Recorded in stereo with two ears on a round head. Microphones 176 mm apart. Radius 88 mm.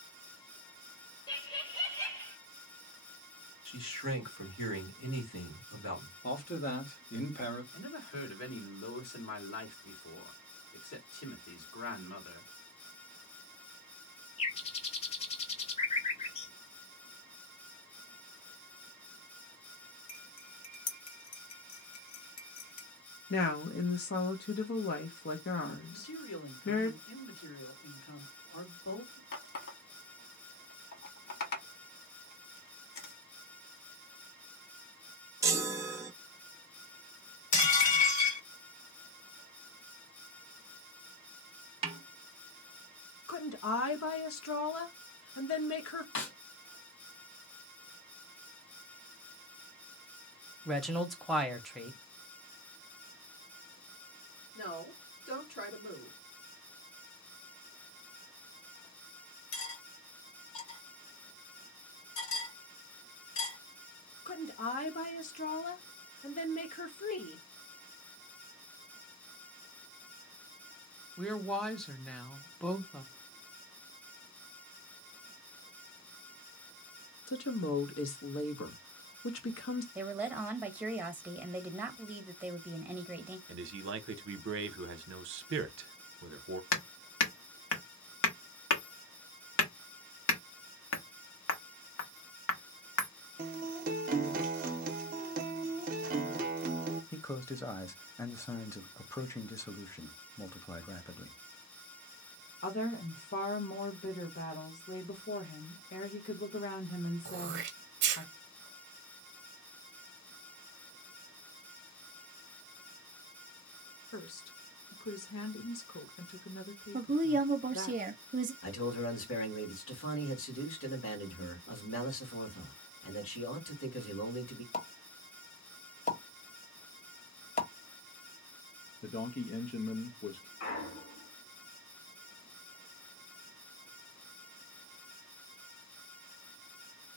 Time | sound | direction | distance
1.3 | laughter | 20° left (ahead or behind) | 0.6 m
3.6 | a man speaking | 65° left (ahead or behind) | 1.9 m
6.2 | a man speaking | 45° left (ahead or behind) | 1.1 m
7.7 | a woman speaking | 80° left | 1.8 m
14.4 | a bird | 30° left (ahead or behind) | 0.7 m
20.1 | cutlery clinking | 45° left (ahead or behind) | 1.0 m
23.3 | a woman speaking | 50° left (ahead or behind) | 0.7 m
25.9 | a man speaking | 75° left (ahead or behind) | 1.7 m
29.3 | a running tap | 50° left (ahead or behind) | 1.1 m
35.4 | a chime | 15° right (ahead or behind) | 0.6 m
37.5 | dishes clattering | 85° left | 2 m
41.8 | a snare drum | 30° right (ahead or behind) | 0.6 m
43.3 | a woman speaking | 70° left (ahead or behind) | 0.9 m
46.1 | a snare drum | 65° left (ahead or behind) | 1.6 m
50.6 | a man speaking | centre (ahead or behind) | 0.7 m
54.5 | a woman speaking | 70° left (ahead or behind) | 1.8 m
59.5 | cutlery clinking | 70° left (ahead or behind) | 1.3 m
64.2 | a woman speaking | 40° left (ahead or behind) | 1.0 m
71.2 | a woman speaking | centre (ahead or behind) | 0.6 m
77.3 | a woman speaking | 70° left (ahead or behind) | 0.9 m
80.0 | a woman speaking | 10° right (ahead or behind) | 1.0 m
83.5 | a man speaking | 60° right (ahead or behind) | 0.7 m
86.7 | hammering | 70° left (ahead or behind) | 1.0 m
93.4 | a guitar | 40° right (ahead or behind) | 0.6 m
97.1 | a man speaking | 15° left (ahead or behind) | 0.6 m
102.6 | a woman speaking | 50° left (ahead or behind) | 1.1 m
107.2 | throat clearing | 55° right (ahead or behind) | 0.7 m
114.1 | a woman speaking | 70° left (ahead or behind) | 1.1 m
116.9 | a woman speaking | 40° right (ahead or behind) | 0.8 m
118.6 | a man speaking | 65° left (ahead or behind) | 1.8 m
124.7 | a pop | 35° left (ahead or behind) | 1.1 m
129.0 | a man speaking | 40° left (ahead or behind) | 0.5 m
130.6 | a clunk | 60° left (ahead or behind) | 1.6 m